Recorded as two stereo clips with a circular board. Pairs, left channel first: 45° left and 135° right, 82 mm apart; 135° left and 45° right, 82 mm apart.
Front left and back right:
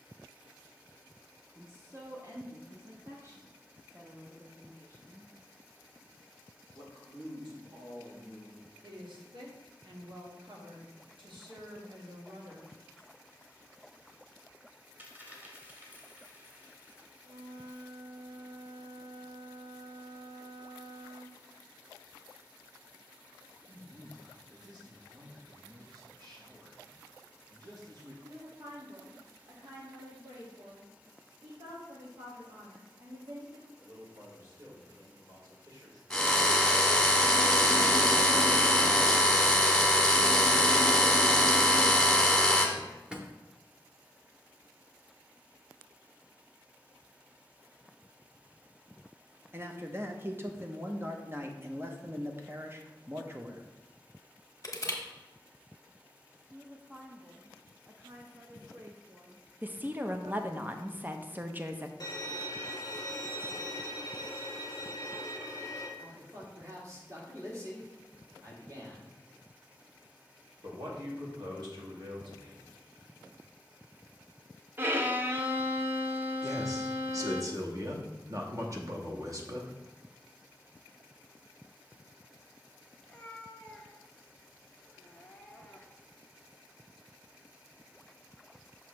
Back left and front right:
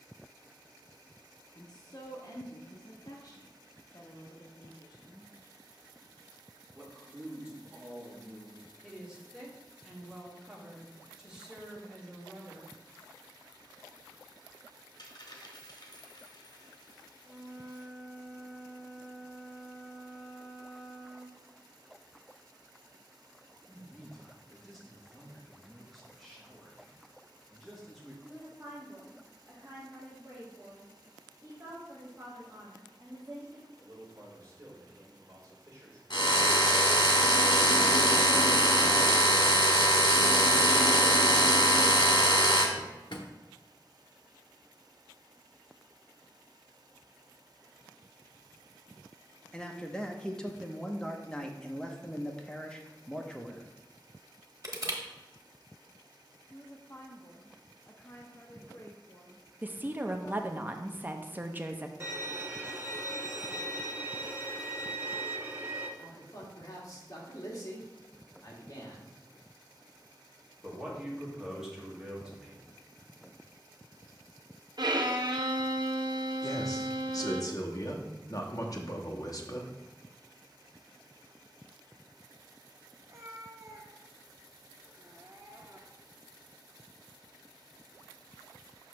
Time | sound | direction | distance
1.6 | a woman speaking | 170° left | 0.9 m
6.7 | a man speaking | 120° right | 3.5 m
8.8 | a woman speaking | 130° right | 1.7 m
15.0 | a dropped coin | 155° left | 1.3 m
17.2 | a flute | 120° right | 0.6 m
23.7 | a man speaking | 140° right | 1.2 m
28.2 | a woman speaking | 115° right | 1.7 m
33.8 | a man speaking | 100° right | 3.5 m
36.1 | a drill | 125° left | 1.1 m
42.8 | a drawer | 145° left | 0.9 m
49.5 | a man speaking | 155° right | 0.7 m
54.6 | crushing | straight ahead | 1.1 m
56.5 | a woman speaking | 175° left | 0.6 m
59.6 | a woman speaking | 90° right | 0.5 m
62.0 | a violin | 10° left | 1.3 m
66.0 | a man speaking | 175° left | 2.0 m
70.6 | a man speaking | 130° right | 2 m
74.8 | a violin | 75° right | 0.6 m
76.4 | a man speaking | straight behind | 1.1 m
83.0 | a cat meowing | 25° right | 1.0 m